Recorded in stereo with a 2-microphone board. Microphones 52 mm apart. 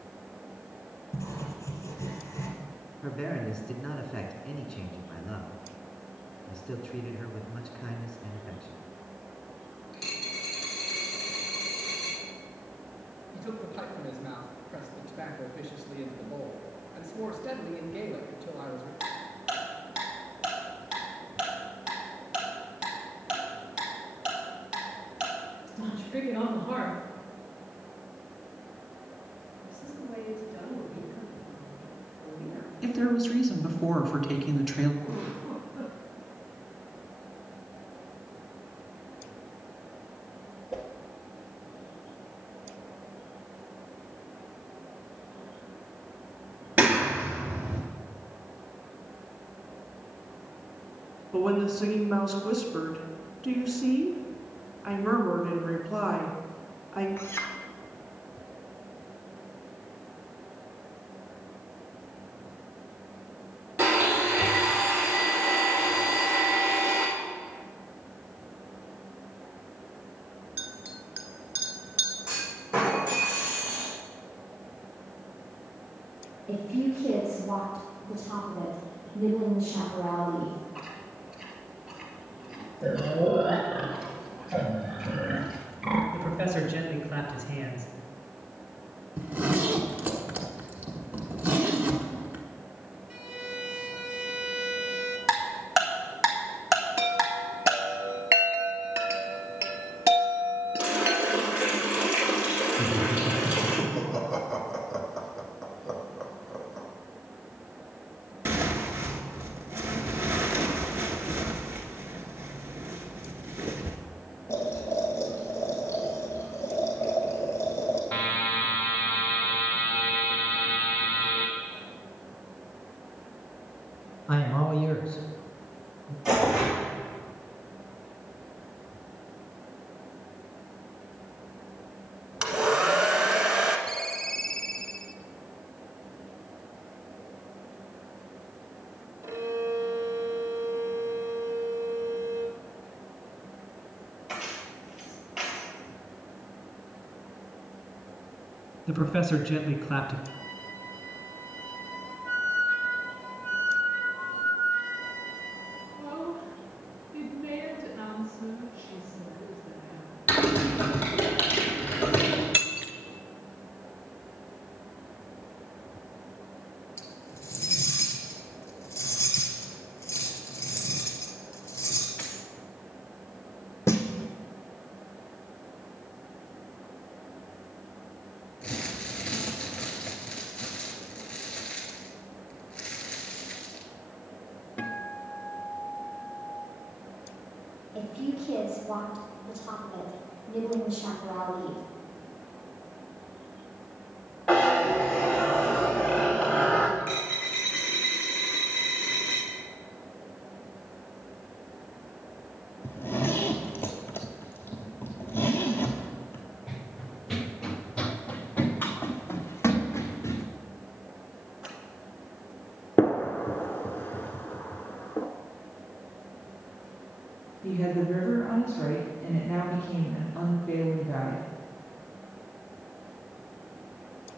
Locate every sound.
1.1 s writing: 65° left (ahead or behind), 2 m
3.0 s a man speaking: 15° left (ahead or behind), 1.1 m
9.9 s a dropped coin: centre (ahead or behind), 3 m
13.3 s a man speaking: 15° right (ahead or behind), 1.7 m
19.0 s ticking: 15° right (ahead or behind), 3 m
25.7 s a woman speaking: centre (ahead or behind), 2 m
29.6 s a woman speaking: 35° right (ahead or behind), 2.5 m
32.8 s a woman speaking: centre (ahead or behind), 1.3 m
35.0 s a giggle: 30° right (ahead or behind), 4 m
40.7 s a whoosh: 10° right (ahead or behind), 1.5 m
46.8 s a clap: 35° right (ahead or behind), 1.9 m
51.3 s a woman speaking: 5° right (ahead or behind), 1.5 m
57.2 s a clink: 55° left (ahead or behind), 1.2 m
63.8 s a blender: 40° right (ahead or behind), 2 m
70.6 s a clink: 35° right (ahead or behind), 1.0 m
72.3 s a clunk: 20° right (ahead or behind), 4 m
76.5 s a woman speaking: 10° right (ahead or behind), 3 m
80.8 s chewing: 15° right (ahead or behind), 1.6 m
86.1 s a man speaking: 40° right (ahead or behind), 2.0 m
89.2 s a zipper: 35° right (ahead or behind), 1.0 m
93.1 s a violin: 25° right (ahead or behind), 1.1 m
95.3 s ticking: 5° right (ahead or behind), 1.5 m
97.0 s a chime: 65° right (ahead or behind), 1.0 m
100.8 s a running tap: 30° right (ahead or behind), 3 m
102.8 s laughter: 5° left (ahead or behind), 1.9 m
108.5 s tearing paper: 55° right (ahead or behind), 1.0 m
114.5 s boiling: 60° left (ahead or behind), 1.7 m
118.1 s a buzzer: 25° left (ahead or behind), 1.3 m
124.3 s a man speaking: 20° left (ahead or behind), 1.3 m
126.2 s tearing paper: 10° right (ahead or behind), 3.5 m
132.4 s a hair dryer: 20° right (ahead or behind), 1.1 m
133.9 s a ringtone: 15° left (ahead or behind), 0.6 m
139.2 s a violin: 60° right (ahead or behind), 0.9 m
144.3 s keys jangling: 10° right (ahead or behind), 2.0 m
148.9 s a man speaking: 10° left (ahead or behind), 1.1 m
150.3 s a flute: 30° left (ahead or behind), 2 m
156.0 s a woman speaking: 35° right (ahead or behind), 1.6 m
160.3 s typing on a keyboard: 30° left (ahead or behind), 2.5 m
162.5 s breaking glass: 40° right (ahead or behind), 0.6 m
167.0 s cutlery clinking: 65° left (ahead or behind), 1.5 m
172.2 s a dropped coin: 25° left (ahead or behind), 3 m
173.9 s a snare drum: 60° left (ahead or behind), 1.3 m
178.6 s crumpling: 20° left (ahead or behind), 1.3 m
184.8 s a guitar: 35° left (ahead or behind), 0.6 m
187.9 s a woman speaking: 15° right (ahead or behind), 4 m
194.5 s a zipper: 10° left (ahead or behind), 4 m
197.0 s a dropped coin: 15° left (ahead or behind), 4 m
202.8 s a zipper: 50° left (ahead or behind), 1.1 m
206.7 s running footsteps: 10° right (ahead or behind), 1.5 m; by 210.4 s 65° left (ahead or behind), 2.0 m
211.6 s scissors: 20° right (ahead or behind), 1.4 m
213.0 s a gunshot: 40° left (ahead or behind), 0.9 m
217.6 s a woman speaking: 15° left (ahead or behind), 2.0 m